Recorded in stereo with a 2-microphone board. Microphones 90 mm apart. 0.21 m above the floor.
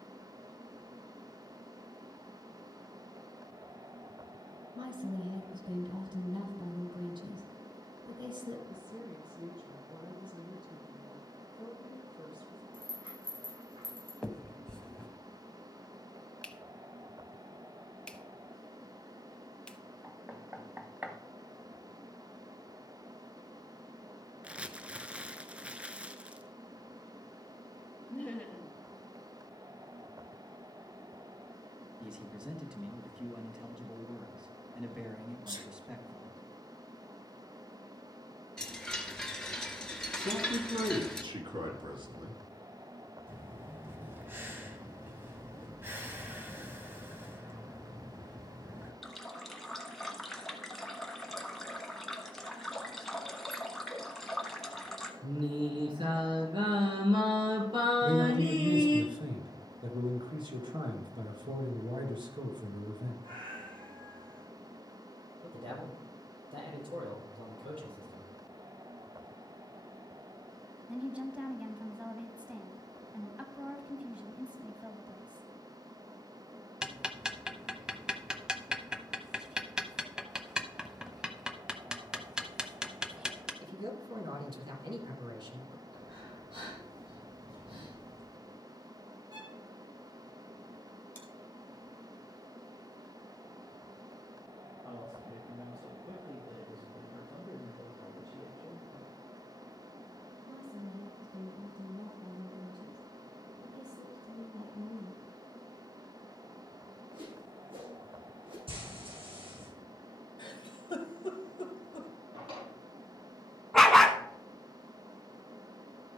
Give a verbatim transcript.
My silly head was bent often enough by little branches, but they slipped. The serious nature of what I was undertaking felt at first with These he presented to me with a few unintelligible words, and a bearing at once respectful. Chapter three, she cried presently. Ni sa ga ma pa ni. That will increase your triumph by affording a wider scope for your revenge. What the devil? That editorial was on the coaching system. Then he jumped down again from his elevated stand, and an uproar of confusion instantly filled the place. If you go before an audience without any preparation,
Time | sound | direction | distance
4.8 | a woman speaking | 60° right (ahead or behind) | 2.5 m
8.7 | a woman speaking | 55° right (ahead or behind) | 4.5 m
12.7 | a rattle | 75° right (ahead or behind) | 5.5 m
14.2 | a finger snap | 10° left (ahead or behind) | 0.7 m
20.0 | knocking | 20° right (ahead or behind) | 1.0 m
24.4 | crumpling | 15° right (ahead or behind) | 0.5 m
28.1 | laughter | 20° left (ahead or behind) | 1.0 m
32.0 | a man speaking | 10° right (ahead or behind) | 1.2 m
35.5 | a sneeze | 60° right (ahead or behind) | 2 m
38.6 | a chime | 10° left (ahead or behind) | 1.1 m
40.2 | a man speaking | 65° right (ahead or behind) | 2.5 m
43.3 | breathing | 25° right (ahead or behind) | 1.6 m
49.0 | a running tap | 5° left (ahead or behind) | 1.2 m
55.2 | singing | 65° right (ahead or behind) | 2.5 m
58.0 | a man speaking | 65° right (ahead or behind) | 2 m
63.2 | a cat meowing | 70° right (ahead or behind) | 3 m
65.4 | a man speaking | 75° right (ahead or behind) | 5 m
70.9 | a woman speaking | 15° right (ahead or behind) | 1.2 m
76.8 | ticking | 10° right (ahead or behind) | 0.8 m
83.6 | a man speaking | 60° right (ahead or behind) | 2.5 m
85.9 | breathing | 80° right | 6 m
89.3 | a violin | 50° right (ahead or behind) | 2.5 m
91.2 | chewing | 15° left (ahead or behind) | 2.5 m
94.8 | a man speaking | 50° right (ahead or behind) | 5 m
100.5 | a woman speaking | 55° right (ahead or behind) | 3.5 m
107.1 | a whoosh | 75° right (ahead or behind) | 5 m
108.7 | frying | 85° right | 5 m
110.4 | a giggle | 60° left (ahead or behind) | 1.1 m
112.3 | a drawer | 75° right (ahead or behind) | 5 m
113.7 | a dog barking | 5° left (ahead or behind) | 0.9 m